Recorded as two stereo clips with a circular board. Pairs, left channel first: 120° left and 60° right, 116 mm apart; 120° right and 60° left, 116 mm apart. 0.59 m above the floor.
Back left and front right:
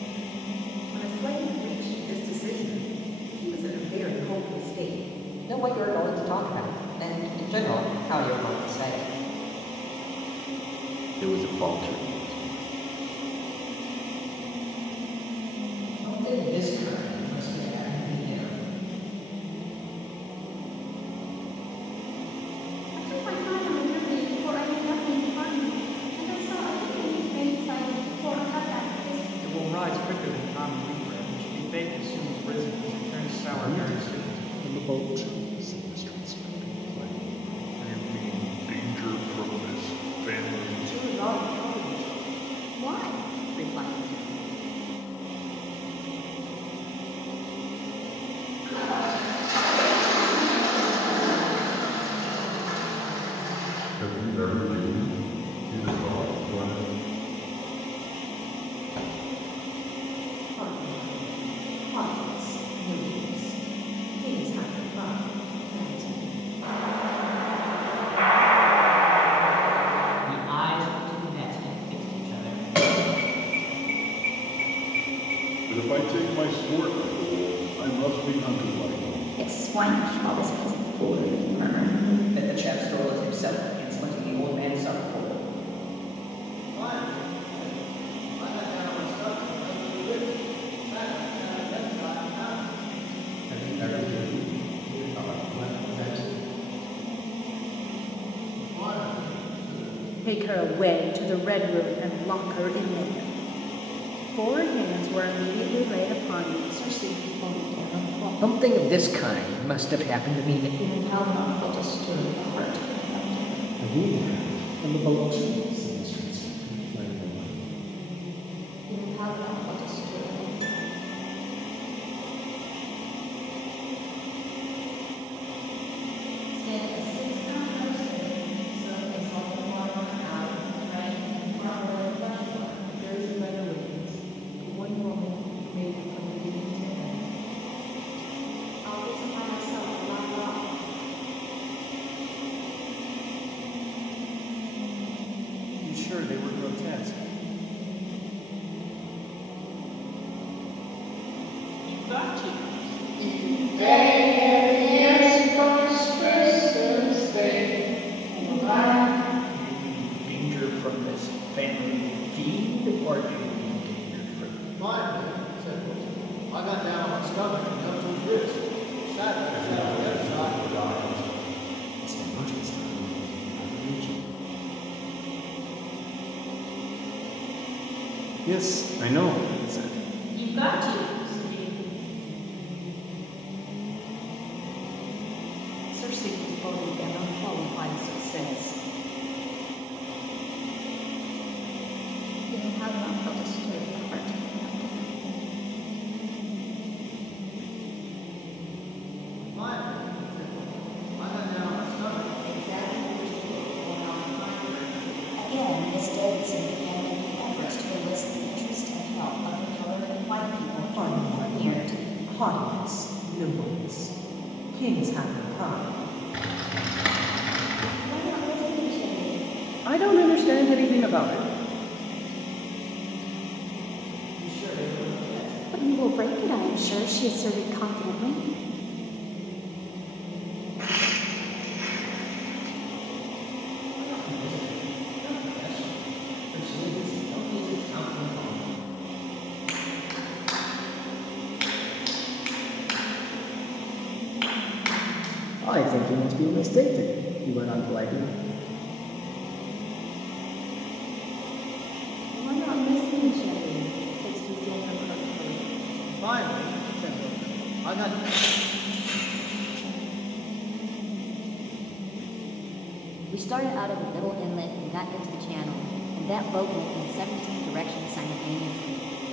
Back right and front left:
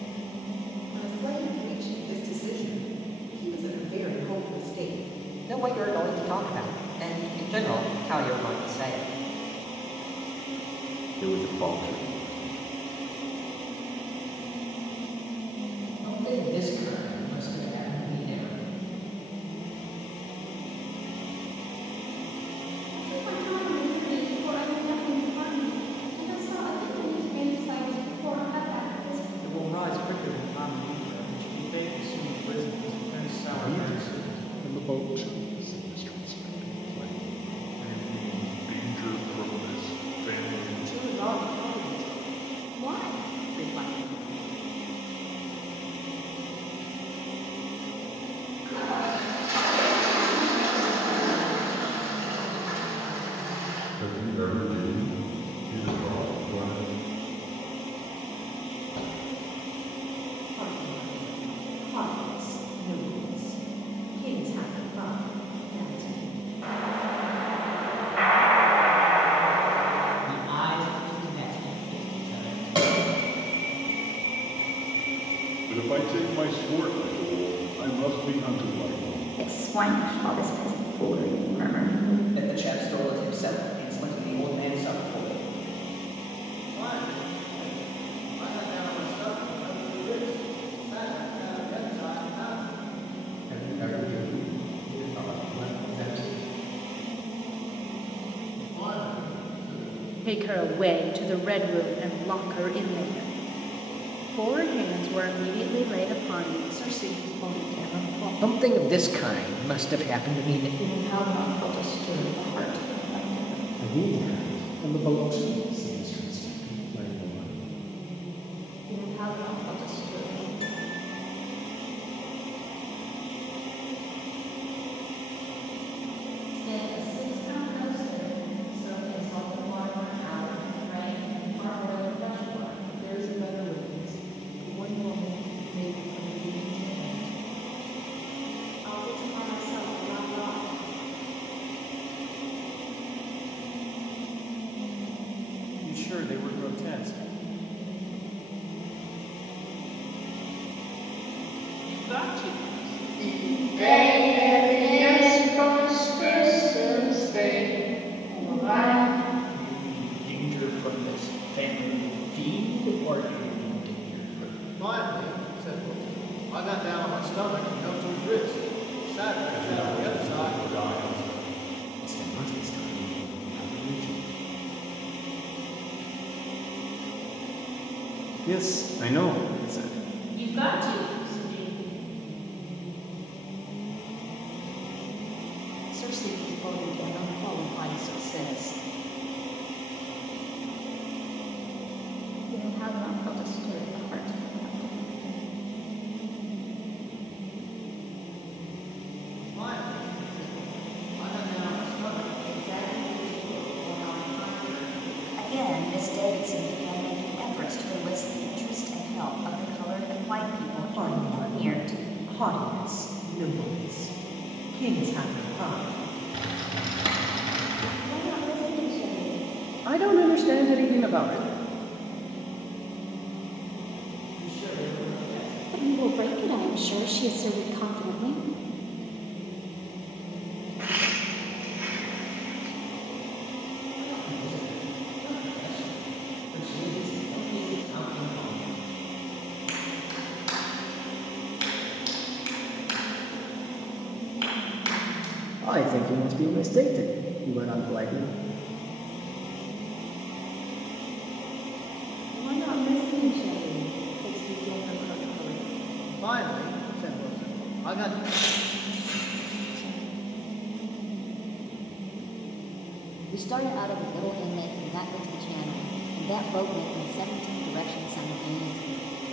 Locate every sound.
0.9 s a woman speaking: 5° left, 2.5 m
5.5 s a man speaking: 150° left, 1.6 m
11.2 s a man speaking: 150° right, 0.7 m
16.0 s a man speaking: 85° right, 4 m
23.0 s a woman speaking: 50° left, 1.4 m
29.4 s a man speaking: 160° right, 1.3 m
33.5 s a man speaking: 60° right, 0.7 m
37.8 s a man speaking: 150° right, 0.8 m
40.8 s a woman speaking: 10° left, 1.7 m
42.8 s a woman speaking: 20° left, 1.1 m
48.6 s a toilet flushing: straight ahead, 1.7 m
54.0 s a man speaking: 10° left, 1.7 m
55.9 s a thud: 120° right, 1.9 m
60.6 s a woman speaking: 10° right, 2.5 m
66.6 s an explosion: 35° right, 2.5 m
70.3 s a man speaking: 15° left, 3.5 m
72.8 s an alarm: 15° left, 3 m
75.7 s a man speaking: 120° left, 1.1 m
79.4 s a woman speaking: 50° right, 1.6 m
82.3 s a man speaking: 85° right, 2.5 m
86.6 s a man speaking: 5° right, 2.5 m
93.5 s a man speaking: 10° right, 3.5 m
98.6 s a man speaking: 90° right, 3.5 m
100.2 s a woman speaking: 125° left, 0.7 m
106.7 s a woman speaking: 45° right, 1.4 m
108.4 s a man speaking: 5° right, 0.6 m
110.8 s a woman speaking: 45° right, 1.9 m
113.8 s a man speaking: 70° right, 0.8 m
118.9 s a woman speaking: 20° right, 1.9 m
120.6 s a piano: 90° right, 1.5 m
126.5 s a woman speaking: 70° right, 3 m
132.9 s a woman speaking: 175° right, 1.3 m
138.8 s a woman speaking: 10° right, 3 m
145.8 s a man speaking: 80° right, 0.9 m
151.9 s a woman speaking: 20° right, 1.5 m
153.2 s singing: 25° right, 1.3 m
159.6 s a man speaking: 125° right, 1.6 m
164.7 s a man speaking: 25° right, 1.9 m
169.5 s a man speaking: 25° right, 2.5 m
172.0 s a man speaking: 60° right, 1.3 m
178.5 s a man speaking: 80° right, 0.6 m
180.3 s a woman speaking: 10° right, 3.5 m
185.9 s a woman speaking: 170° right, 1.2 m
192.5 s a woman speaking: 20° left, 1.0 m
199.4 s a man speaking: 50° right, 3.5 m
202.4 s a woman speaking: 50° right, 2.5 m
205.4 s a woman speaking: 145° left, 1.5 m
211.0 s a woman speaking: 5° right, 1.5 m
216.3 s typing on a keyboard: 15° left, 1.4 m
218.0 s a woman speaking: 35° right, 2.0 m
219.8 s a woman speaking: 80° left, 0.8 m
224.4 s a man speaking: 100° right, 2.5 m
225.7 s a woman speaking: 60° left, 0.9 m
230.8 s laughter: straight ahead, 0.7 m
234.0 s a man speaking: 105° right, 2.5 m
239.7 s a clap: 20° left, 3 m
245.6 s a man speaking: 100° left, 0.6 m
252.3 s a woman speaking: 5° right, 1.1 m
256.1 s a man speaking: 75° right, 0.9 m
258.2 s laughter: 160° right, 0.6 m
263.3 s a woman speaking: 135° right, 0.7 m